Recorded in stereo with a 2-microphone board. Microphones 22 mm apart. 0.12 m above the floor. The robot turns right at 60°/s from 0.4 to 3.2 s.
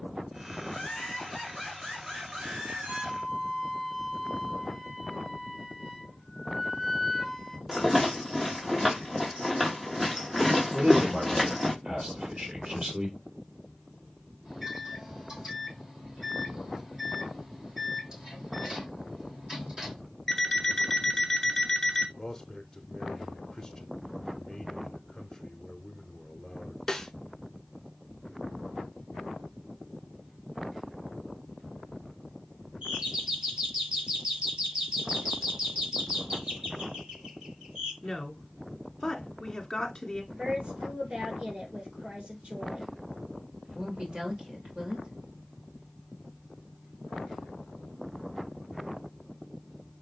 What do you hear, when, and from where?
0.7 s laughter: 115° left, 2 m; by 3.2 s 100° right, 2 m
2.9 s a flute: 5° left (ahead or behind), 0.7 m; by 7.6 s centre (ahead or behind), 0.7 m
7.7 s a rattle: 10° right (ahead or behind), 1.4 m
10.7 s a man speaking: 50° right (ahead or behind), 3 m
14.4 s a microwave: 30° right (ahead or behind), 3.5 m
20.3 s an alarm clock: 10° left (ahead or behind), 0.9 m
22.2 s a man speaking: 15° left (ahead or behind), 1.0 m
26.9 s a snare drum: 20° left (ahead or behind), 0.9 m
32.8 s a doorbell: 45° right (ahead or behind), 3.5 m
38.0 s a woman speaking: 25° left (ahead or behind), 1.4 m
40.3 s a woman speaking: 60° right (ahead or behind), 2.5 m
43.7 s a woman speaking: 45° right (ahead or behind), 2.5 m